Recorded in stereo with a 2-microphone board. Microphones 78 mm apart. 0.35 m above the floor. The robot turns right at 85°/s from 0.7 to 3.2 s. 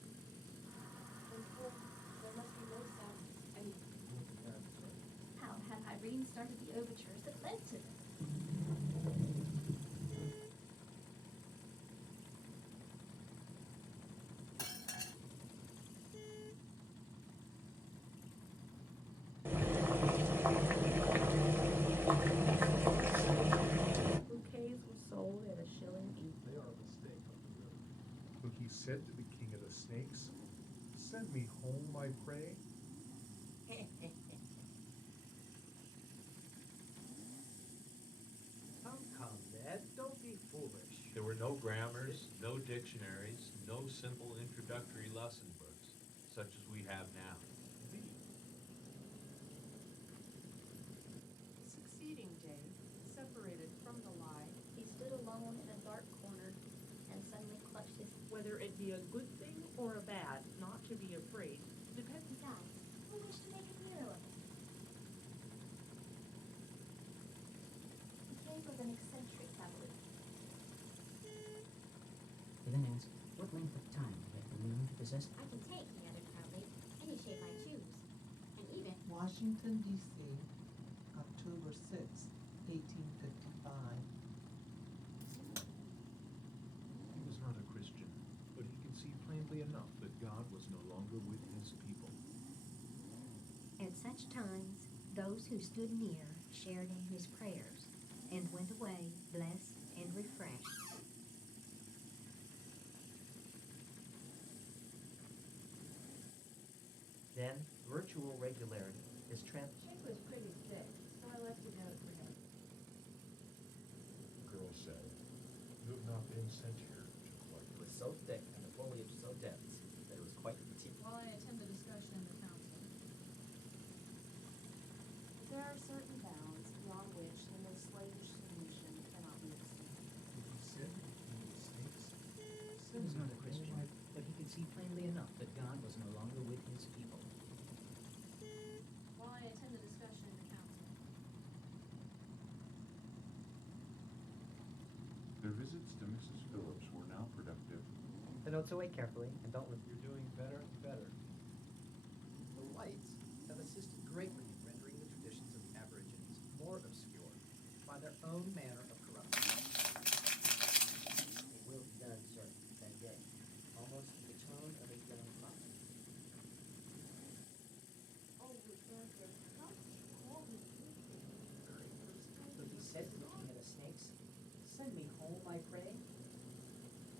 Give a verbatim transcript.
There must be no sound. I mean, how had Irene started the overtures that led to them? Bouquets were sold at a shilling each. They are a mistake of the river. When he said to the king of the snakes, "Send me home, I pray." Come, come, Ned, don't be foolish. There were no grammars, no dictionaries, no simple introductory lesson books, such as we have now. The succeeding day, separated from the lie, he stood alone in a dark corner and suddenly clutched his... Whether it be a good thing or a bad, not to be afraid, depends... Besides, who wished to make a hero of it? The king was an eccentric cavalier. He then asked what length of time he had been known to possess... I can take, he added proudly, any shape I choose. And even... Washington, D C, October sixth, eighteen fifty-five. He was not a Christian, but he could see plainly enough that God was no longer with his people. At such times, those who stood near shared in his prayers, and went away blessed and refreshed. Then, virtual regularity is trans... Jake was pretty sick, so I left it out for him. The girl said, "You have not been sent here to collect..." It was so thick and the foliage so dense that it was quite fatiguing. While I attend the discussion in the council. There are certain bounds beyond which the most slavish submission cannot be extended. But he said that he was snakes. He was not a Christian, but he could see plainly enough that God was no longer with his people. While I attend the discussion in the council. Their visits to Missus Phillips were now productive. The notes away carefully and don't look. You're doing better and better. The lights have assisted greatly in rendering the traditions of the Aborigines more obscure by their own manner of corruption. It will be done, sir, that day, almost in the tone of a young prophet. Oh, Roberta, how did you call me? But he said to the king of the snakes, "Send me home, I pray."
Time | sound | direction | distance
1.3 | a woman speaking | 35° left | 1.7 m
3.9 | a man speaking | 30° right (ahead or behind) | 2.5 m
5.4 | a woman speaking | 15° right (ahead or behind) | 1.8 m
8.2 | a sliding door | 15° right (ahead or behind) | 0.5 m
14.6 | dishes clattering | 50° left (ahead or behind) | 1.3 m
19.4 | boiling | 25° right (ahead or behind) | 0.6 m
24.3 | a woman speaking | 25° right (ahead or behind) | 0.9 m
26.4 | a man speaking | 50° right (ahead or behind) | 2.5 m
28.4 | a man speaking | 30° left (ahead or behind) | 0.9 m
33.7 | laughter | 35° right (ahead or behind) | 1.1 m
38.8 | a man speaking | 15° left (ahead or behind) | 0.9 m
41.1 | a man speaking | 5° left (ahead or behind) | 1.2 m
47.8 | a man speaking | 20° right (ahead or behind) | 1.1 m
51.6 | a woman speaking | 5° right (ahead or behind) | 1.3 m
54.8 | a woman speaking | 15° right (ahead or behind) | 1.0 m
58.3 | a woman speaking | 20° left (ahead or behind) | 0.8 m
62.3 | a woman speaking | 45° right (ahead or behind) | 1.5 m
68.3 | a woman speaking | 25° left (ahead or behind) | 1.2 m
72.7 | a man speaking | 45° left (ahead or behind) | 1.1 m
75.4 | a woman speaking | 40° left (ahead or behind) | 1.2 m
79.0 | a woman speaking | 60° right (ahead or behind) | 1.7 m
85.2 | a crack | 40° right (ahead or behind) | 2 m
87.2 | a man speaking | 15° right (ahead or behind) | 0.8 m
93.8 | a woman speaking | 10° left (ahead or behind) | 1.0 m
100.6 | a cupboard door | 50° right (ahead or behind) | 1.9 m
107.3 | a man speaking | 25° right (ahead or behind) | 0.9 m
109.8 | a woman speaking | 45° right (ahead or behind) | 2 m
114.4 | a man speaking | 20° right (ahead or behind) | 1.8 m
117.7 | a man speaking | 30° right (ahead or behind) | 1.2 m
121.0 | a woman speaking | 45° left (ahead or behind) | 1.4 m
125.4 | a woman speaking | 40° right (ahead or behind) | 2.5 m
130.3 | a man speaking | 45° right (ahead or behind) | 2.5 m
132.9 | a man speaking | 10° right (ahead or behind) | 1.1 m
139.2 | a woman speaking | 35° right (ahead or behind) | 2.5 m
145.4 | a man speaking | 25° right (ahead or behind) | 1.6 m
148.4 | a man speaking | 20° right (ahead or behind) | 0.9 m
149.9 | a man speaking | 5° left (ahead or behind) | 1.1 m
152.6 | a man speaking | centre (ahead or behind) | 1.2 m
159.3 | crumpling | 10° left (ahead or behind) | 0.8 m
161.5 | a man speaking | 25° right (ahead or behind) | 1.8 m
168.4 | a woman speaking | 50° right (ahead or behind) | 2 m
172.6 | a man speaking | 55° right (ahead or behind) | 2 m